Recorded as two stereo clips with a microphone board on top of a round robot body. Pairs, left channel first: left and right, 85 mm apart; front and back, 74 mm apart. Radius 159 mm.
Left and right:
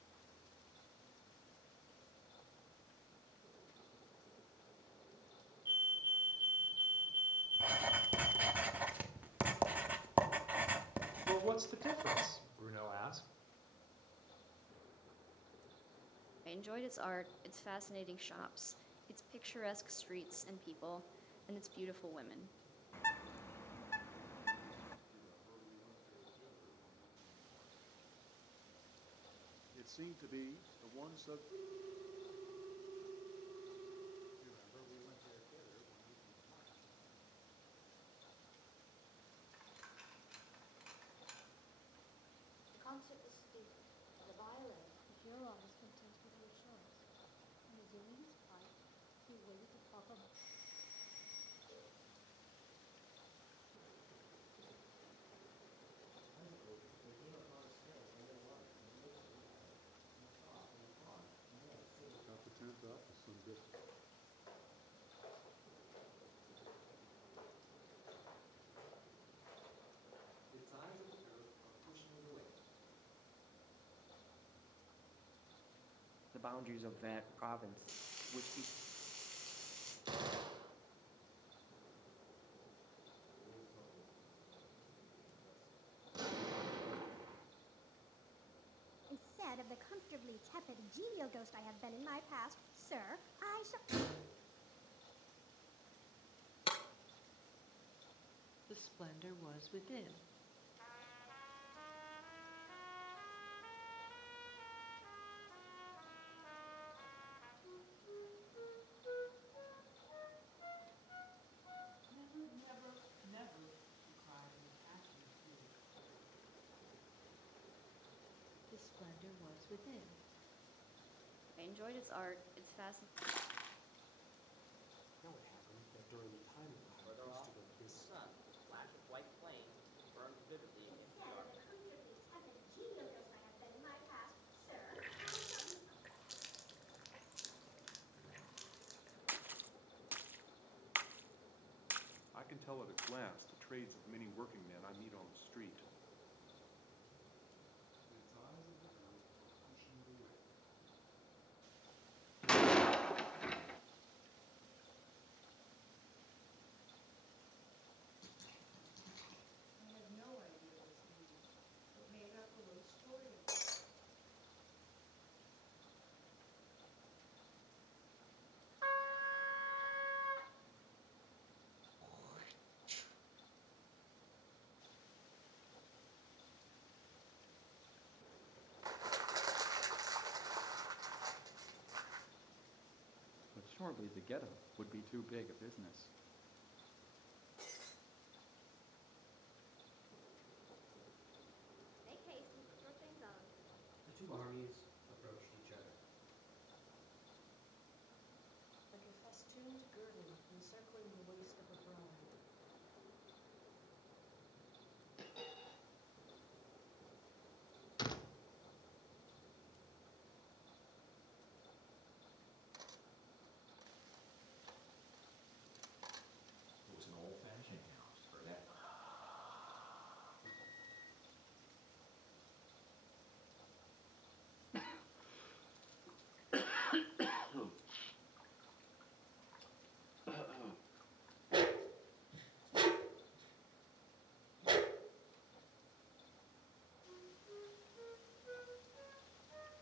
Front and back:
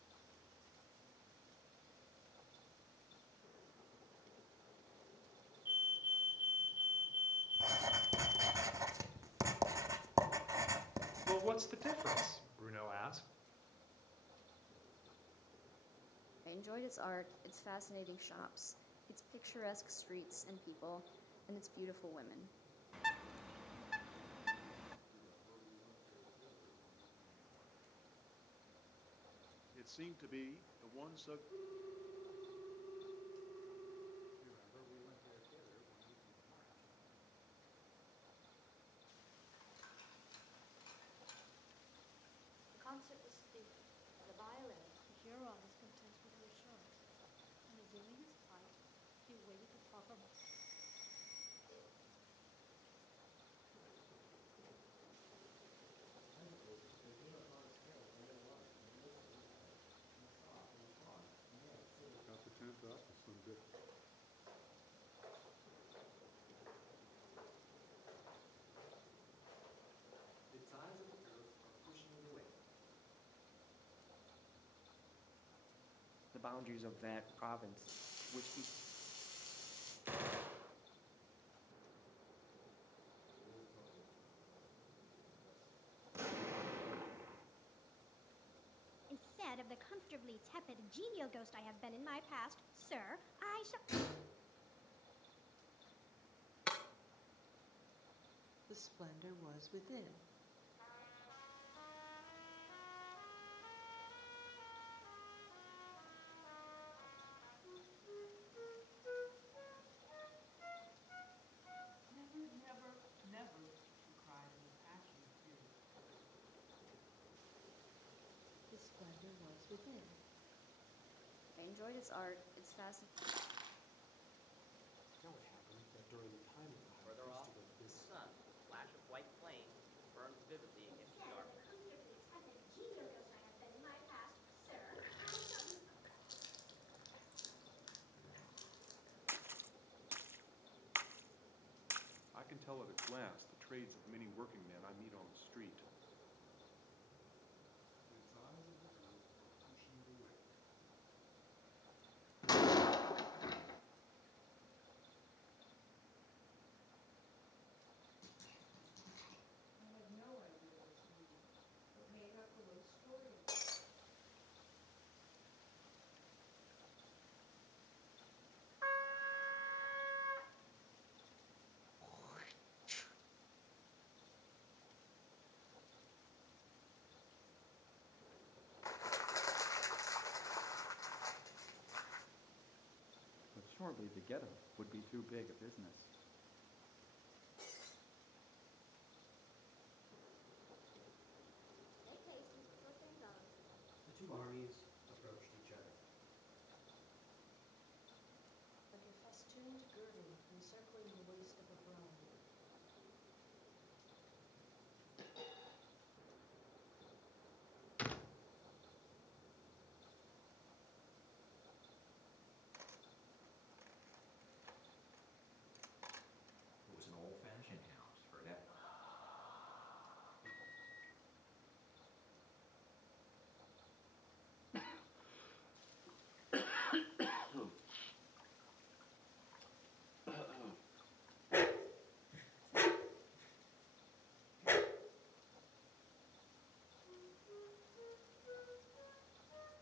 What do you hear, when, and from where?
5.7 s a fire alarm: 135° right, 2 m
7.6 s writing: 155° right, 1.6 m
11.3 s a man speaking: 105° right, 2 m
16.4 s a woman speaking: 10° left, 1.0 m
22.9 s a bird: 100° left, 0.9 m
25.1 s a man speaking: 15° left, 6 m
29.7 s a man speaking: 90° right, 1.0 m
31.5 s a ringtone: 25° right, 5.5 m
34.4 s a man speaking: 40° left, 2.5 m
39.5 s a dropped coin: 10° right, 2.5 m
42.7 s a woman speaking: 100° left, 2 m
45.1 s a woman speaking: 90° left, 1.4 m
50.3 s a doorbell: 15° right, 6.5 m
51.7 s a cowbell: 40° left, 8 m
56.4 s a man speaking: 20° right, 4.5 m
62.3 s a man speaking: 60° right, 1.3 m
63.7 s footsteps: 145° left, 1.8 m; by 71.5 s 20° left, 3.5 m
70.5 s a man speaking: 55° right, 6.5 m
76.3 s a man speaking: 55° right, 1.3 m
77.9 s frying: 10° left, 5.5 m
80.0 s a gunshot: 115° right, 1.5 m
83.3 s a man speaking: 35° left, 3 m
86.1 s an explosion: 125° right, 2.5 m
89.1 s a woman speaking: 75° right, 0.9 m
93.9 s a door slam: 40° right, 6 m
96.7 s breaking glass: 80° left, 1.2 m
98.7 s a woman speaking: 160° left, 1.5 m
100.8 s a trumpet: 15° left, 2.5 m
107.6 s a flute: 65° left, 1.6 m
112.1 s a woman speaking: 105° right, 3.5 m
118.7 s a woman speaking: 165° left, 1.7 m
121.6 s a woman speaking: 25° right, 1.4 m
123.2 s crumpling: 165° left, 1.8 m
125.2 s a man speaking: 45° left, 2.5 m
127.0 s a man speaking: 110° right, 2 m
130.9 s a woman speaking: 40° left, 9.5 m
134.9 s a running tap: 5° right, 1.5 m
139.3 s a splash: 145° right, 0.8 m
142.3 s a man speaking: 135° left, 1.6 m
148.1 s a man speaking: 45° right, 6 m
152.4 s a door slam: 10° left, 0.9 m
158.2 s dripping: 45° left, 8 m
159.8 s a woman speaking: straight ahead, 4 m
163.5 s breaking glass: 35° left, 1.0 m
168.8 s a trumpet: 130° right, 2.0 m
172.0 s throat clearing: 85° right, 0.5 m
178.8 s crushing: 45° right, 0.8 m
183.5 s a man speaking: 25° left, 1.5 m
187.6 s breaking glass: 10° left, 8 m
192.1 s a woman speaking: 20° right, 2 m
194.1 s a man speaking: 25° right, 6.5 m
198.9 s a woman speaking: 35° left, 2.5 m
205.2 s a dropped coin: 10° left, 7.5 m
208.0 s a door slam: 70° left, 1.3 m
212.7 s cutlery clinking: 125° right, 1.2 m
216.9 s a man speaking: 60° right, 4.5 m
218.7 s laughter: 5° right, 2.5 m
220.4 s a microwave: 75° left, 0.9 m
224.7 s a cough: 35° left, 0.8 m
231.5 s a dog barking: 60° right, 1.5 m
237.1 s a flute: 5° right, 2.5 m